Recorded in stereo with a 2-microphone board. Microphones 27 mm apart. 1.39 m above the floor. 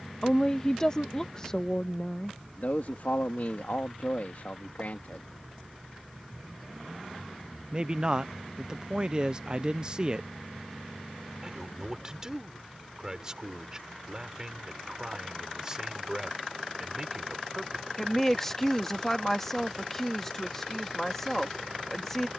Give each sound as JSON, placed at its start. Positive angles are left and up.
{"t": 0.2, "sound": "a woman speaking", "side_deg": 25}
{"t": 2.6, "sound": "a man speaking", "side_deg": 80}
{"t": 7.7, "sound": "a man speaking", "side_deg": -30}
{"t": 11.4, "sound": "a man speaking", "side_deg": -25}
{"t": 18.0, "sound": "a woman speaking", "side_deg": 15}